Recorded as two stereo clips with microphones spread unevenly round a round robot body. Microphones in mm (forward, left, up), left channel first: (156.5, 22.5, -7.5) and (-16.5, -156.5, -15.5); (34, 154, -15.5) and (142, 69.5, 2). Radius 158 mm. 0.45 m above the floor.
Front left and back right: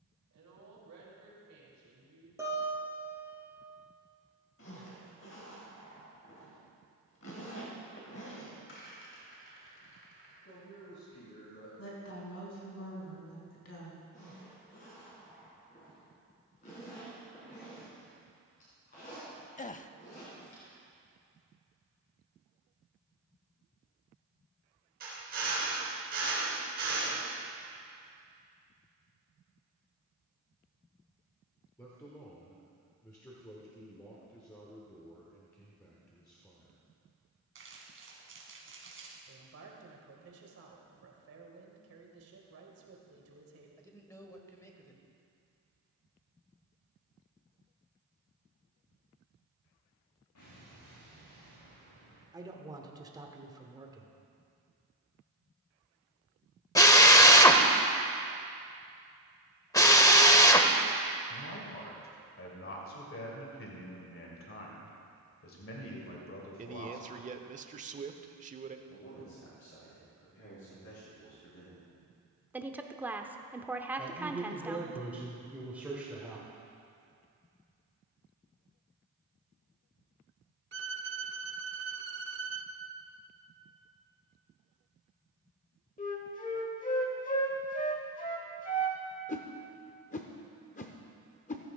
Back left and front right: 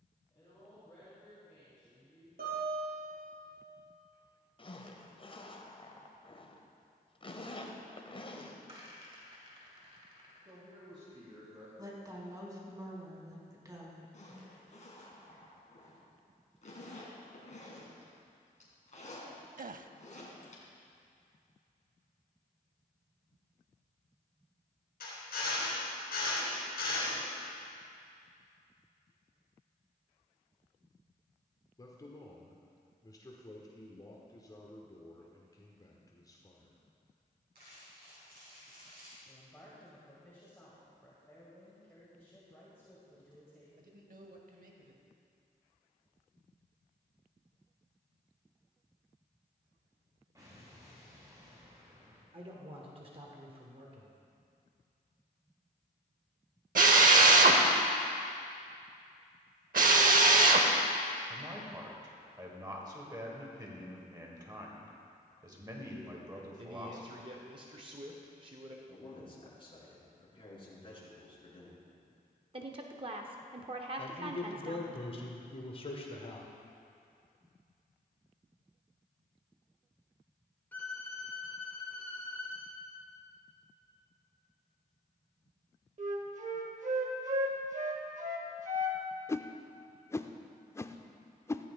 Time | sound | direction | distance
0.3 | a woman speaking | 145° right | 4.5 m
2.4 | a guitar | 55° right | 4.5 m
4.6 | a zipper | 95° left | 1.6 m
8.7 | a rattle | 10° left | 3 m
10.4 | a man speaking | 10° left | 4 m
11.8 | a woman speaking | 25° left | 4.5 m
14.1 | a zipper | 110° left | 3.5 m
19.6 | a gasp | 15° right | 0.6 m
25.0 | a drill | 160° left | 3.5 m
31.8 | a man speaking | 120° left | 1.2 m
37.5 | crumpling | 95° right | 3 m
39.3 | a man speaking | 140° right | 2 m
43.8 | a man speaking | 30° right | 1.7 m
50.4 | an explosion | 25° left | 5.5 m
52.3 | a man speaking | 75° right | 1.5 m
56.8 | a drill | 30° right | 1.1 m
61.3 | a man speaking | 25° left | 2.5 m
66.6 | a man speaking | 90° right | 0.9 m
68.9 | a man speaking | 90° left | 5.5 m
72.5 | a woman speaking | 60° right | 0.8 m
74.0 | a man speaking | 145° left | 1.6 m
80.7 | a violin | 150° right | 0.6 m
86.0 | a flute | 10° right | 1.6 m
89.3 | a whoosh | 95° left | 0.5 m